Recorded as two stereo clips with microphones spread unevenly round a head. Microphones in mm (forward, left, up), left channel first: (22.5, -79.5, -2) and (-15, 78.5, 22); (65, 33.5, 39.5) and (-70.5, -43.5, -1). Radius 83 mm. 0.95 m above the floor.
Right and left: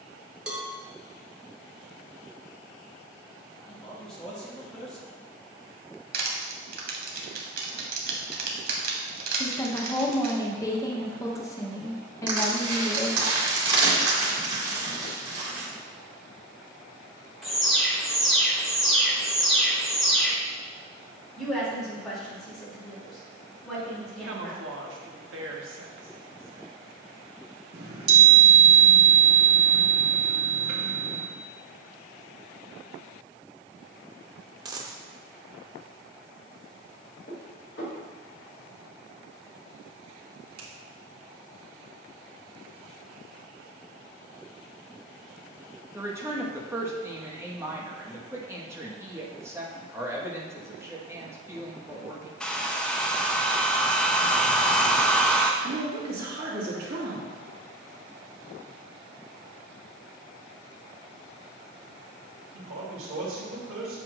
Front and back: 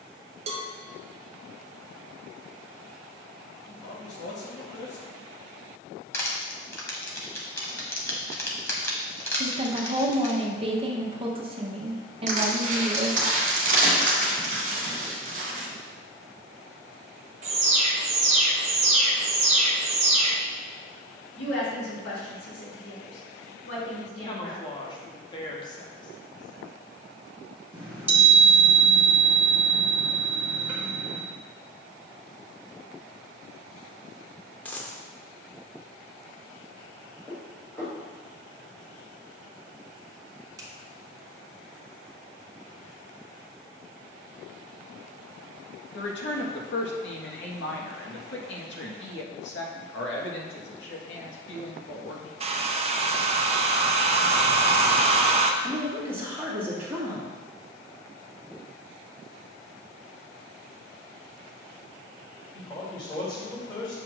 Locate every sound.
0.5 s a cowbell: 165° right, 0.8 m
3.7 s a man speaking: 5° left, 2.0 m
6.1 s crushing: 95° left, 1.3 m
9.3 s a woman speaking: 135° right, 0.9 m
12.3 s crushing: 165° left, 1.9 m
17.4 s an alarm: 160° right, 1.3 m
21.4 s a woman speaking: 10° left, 3 m
24.2 s a woman speaking: 95° left, 1.5 m
27.7 s a chime: 135° left, 1.8 m
34.6 s a dropped coin: 75° left, 0.6 m
37.3 s dishes clattering: 50° right, 3 m
40.6 s a finger snap: 140° left, 1.9 m
45.9 s a woman speaking: 25° left, 1.4 m
52.4 s a hair dryer: 155° right, 0.7 m
55.6 s a woman speaking: 135° left, 2 m
62.5 s a man speaking: 100° left, 2.5 m